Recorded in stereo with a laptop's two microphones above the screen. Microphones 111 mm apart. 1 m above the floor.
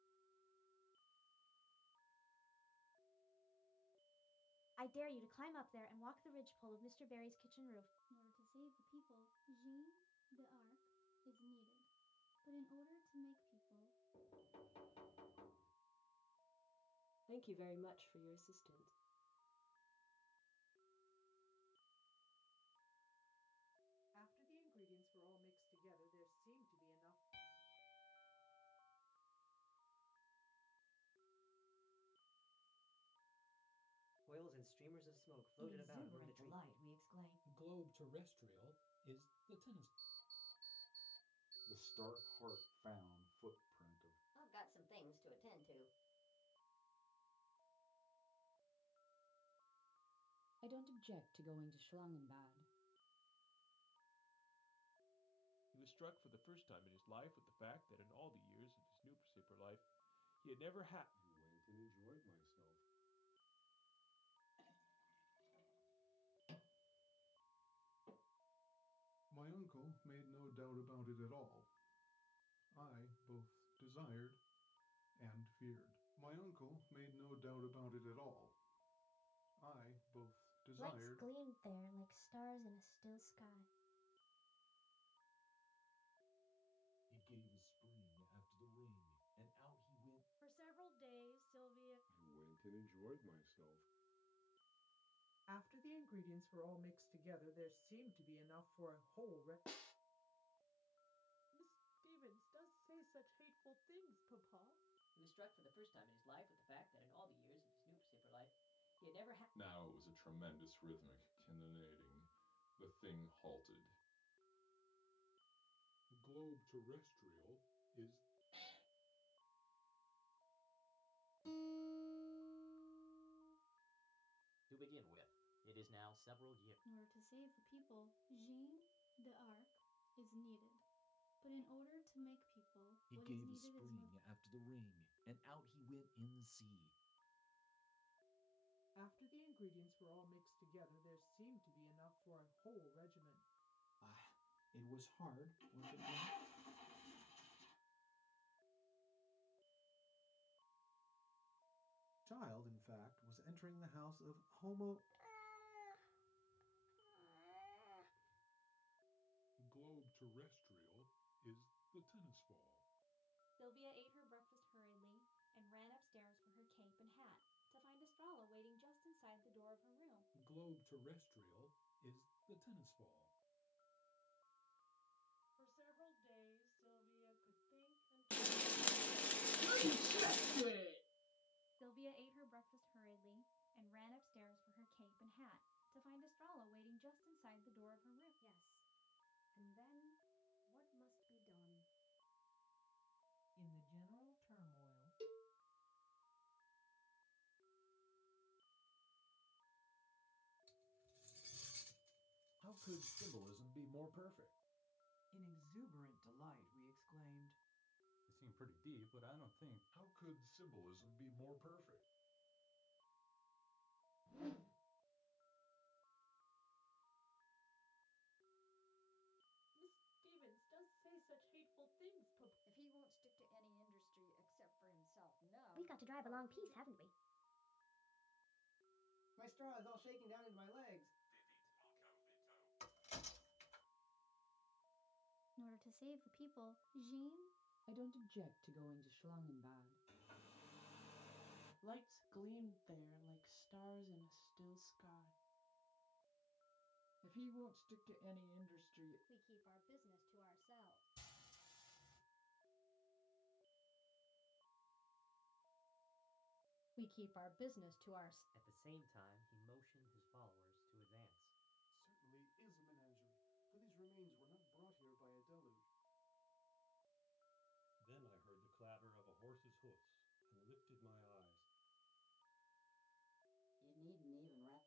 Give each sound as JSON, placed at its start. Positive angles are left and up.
{"t": 4.8, "sound": "a woman speaking", "side_deg": 10, "distance_m": 0.7}
{"t": 8.1, "sound": "a woman speaking", "side_deg": -45, "distance_m": 0.8}
{"t": 14.1, "sound": "knocking", "side_deg": 55, "distance_m": 1.2}
{"t": 17.3, "sound": "a woman speaking", "side_deg": 60, "distance_m": 0.9}
{"t": 24.1, "sound": "a woman speaking", "side_deg": 5, "distance_m": 0.9}
{"t": 27.3, "sound": "a piano", "side_deg": 45, "distance_m": 1.5}
{"t": 34.3, "sound": "a man speaking", "side_deg": 10, "distance_m": 0.8}
{"t": 35.6, "sound": "a woman speaking", "side_deg": -60, "distance_m": 0.9}
{"t": 37.5, "sound": "a man speaking", "side_deg": -70, "distance_m": 0.8}
{"t": 40.0, "sound": "an alarm clock", "side_deg": 15, "distance_m": 1.3}
{"t": 41.7, "sound": "a man speaking", "side_deg": -50, "distance_m": 1.1}
{"t": 44.4, "sound": "a woman speaking", "side_deg": 60, "distance_m": 1.3}
{"t": 50.6, "sound": "a woman speaking", "side_deg": -55, "distance_m": 0.5}
{"t": 55.7, "sound": "a man speaking", "side_deg": 55, "distance_m": 0.5}
{"t": 61.1, "sound": "a man speaking", "side_deg": -40, "distance_m": 1.0}
{"t": 64.6, "sound": "a clink", "side_deg": -80, "distance_m": 1.2}
{"t": 69.3, "sound": "a man speaking", "side_deg": 15, "distance_m": 0.6}
{"t": 76.2, "sound": "a man speaking", "side_deg": 15, "distance_m": 0.9}
{"t": 80.8, "sound": "a woman speaking", "side_deg": 25, "distance_m": 1.1}
{"t": 87.1, "sound": "a man speaking", "side_deg": 55, "distance_m": 1.6}
{"t": 90.4, "sound": "a woman speaking", "side_deg": 5, "distance_m": 0.6}
{"t": 92.1, "sound": "a man speaking", "side_deg": -15, "distance_m": 0.8}
{"t": 95.5, "sound": "a woman speaking", "side_deg": -20, "distance_m": 0.9}
{"t": 99.7, "sound": "a snare drum", "side_deg": 10, "distance_m": 0.9}
{"t": 101.5, "sound": "a woman speaking", "side_deg": -25, "distance_m": 0.5}
{"t": 105.2, "sound": "a man speaking", "side_deg": 45, "distance_m": 1.1}
{"t": 109.5, "sound": "a man speaking", "side_deg": 50, "distance_m": 1.1}
{"t": 116.1, "sound": "a man speaking", "side_deg": -40, "distance_m": 1.0}
{"t": 118.5, "sound": "a cat meowing", "side_deg": -55, "distance_m": 0.5}
{"t": 121.5, "sound": "a guitar", "side_deg": 25, "distance_m": 1.4}
{"t": 124.7, "sound": "a man speaking", "side_deg": -35, "distance_m": 0.6}
{"t": 126.8, "sound": "a woman speaking", "side_deg": 65, "distance_m": 1.1}
{"t": 133.1, "sound": "a man speaking", "side_deg": 0, "distance_m": 0.6}
{"t": 138.9, "sound": "a woman speaking", "side_deg": 50, "distance_m": 0.7}
{"t": 144.0, "sound": "a man speaking", "side_deg": 70, "distance_m": 0.8}
{"t": 145.6, "sound": "a bird", "side_deg": 70, "distance_m": 1.7}
{"t": 152.3, "sound": "a man speaking", "side_deg": -25, "distance_m": 0.7}
{"t": 155.1, "sound": "a cat meowing", "side_deg": -15, "distance_m": 0.6}
{"t": 159.6, "sound": "a man speaking", "side_deg": 15, "distance_m": 0.8}
{"t": 163.6, "sound": "a woman speaking", "side_deg": -55, "distance_m": 0.7}
{"t": 170.3, "sound": "a man speaking", "side_deg": 20, "distance_m": 0.7}
{"t": 175.6, "sound": "a woman speaking", "side_deg": 70, "distance_m": 1.5}
{"t": 178.3, "sound": "frying", "side_deg": 15, "distance_m": 0.6}
{"t": 179.6, "sound": "a woman speaking", "side_deg": -40, "distance_m": 1.0}
{"t": 181.8, "sound": "a woman speaking", "side_deg": -10, "distance_m": 1.1}
{"t": 188.4, "sound": "a woman speaking", "side_deg": 15, "distance_m": 1.0}
{"t": 193.6, "sound": "a woman speaking", "side_deg": 75, "distance_m": 1.6}
{"t": 195.2, "sound": "a cowbell", "side_deg": -50, "distance_m": 0.7}
{"t": 200.7, "sound": "cutlery clinking", "side_deg": -15, "distance_m": 1.4}
{"t": 202.6, "sound": "a man speaking", "side_deg": -70, "distance_m": 0.5}
{"t": 205.3, "sound": "a woman speaking", "side_deg": -5, "distance_m": 1.6}
{"t": 208.3, "sound": "a man speaking", "side_deg": -25, "distance_m": 0.5}
{"t": 209.9, "sound": "a man speaking", "side_deg": 5, "distance_m": 1.2}
{"t": 214.3, "sound": "a whoosh", "side_deg": -10, "distance_m": 0.7}
{"t": 219.8, "sound": "a woman speaking", "side_deg": 55, "distance_m": 1.6}
{"t": 222.7, "sound": "a woman speaking", "side_deg": -5, "distance_m": 0.7}
{"t": 225.8, "sound": "a woman speaking", "side_deg": -10, "distance_m": 0.5}
{"t": 229.4, "sound": "a man speaking", "side_deg": -40, "distance_m": 1.5}
{"t": 231.3, "sound": "whispering", "side_deg": 30, "distance_m": 0.8}
{"t": 232.8, "sound": "a crack", "side_deg": 80, "distance_m": 1.4}
{"t": 235.6, "sound": "a woman speaking", "side_deg": -10, "distance_m": 0.6}
{"t": 237.9, "sound": "a woman speaking", "side_deg": -40, "distance_m": 0.6}
{"t": 240.1, "sound": "a hair dryer", "side_deg": 70, "distance_m": 1.5}
{"t": 241.8, "sound": "a woman speaking", "side_deg": 35, "distance_m": 1.0}
{"t": 247.2, "sound": "a woman speaking", "side_deg": -75, "distance_m": 1.0}
{"t": 249.3, "sound": "a woman speaking", "side_deg": 50, "distance_m": 1.3}
{"t": 251.2, "sound": "frying", "side_deg": 40, "distance_m": 0.9}
{"t": 257.0, "sound": "a woman speaking", "side_deg": 40, "distance_m": 0.6}
{"t": 258.5, "sound": "a man speaking", "side_deg": -25, "distance_m": 0.6}
{"t": 261.9, "sound": "a man speaking", "side_deg": 50, "distance_m": 1.4}
{"t": 268.0, "sound": "a man speaking", "side_deg": -65, "distance_m": 0.9}
{"t": 273.8, "sound": "a man speaking", "side_deg": -30, "distance_m": 1.4}